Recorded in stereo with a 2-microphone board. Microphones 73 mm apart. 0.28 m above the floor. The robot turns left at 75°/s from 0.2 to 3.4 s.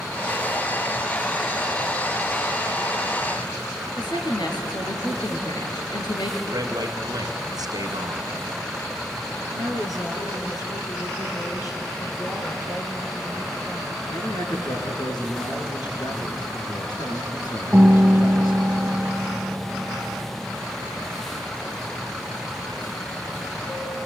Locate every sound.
4.0 s a woman speaking: 75° left (ahead or behind), 5 m
6.5 s a man speaking: 60° right (ahead or behind), 2 m
9.5 s a woman speaking: 55° left (ahead or behind), 4.5 m
14.1 s a man speaking: 70° left (ahead or behind), 4.5 m
17.7 s a piano: 20° right (ahead or behind), 0.7 m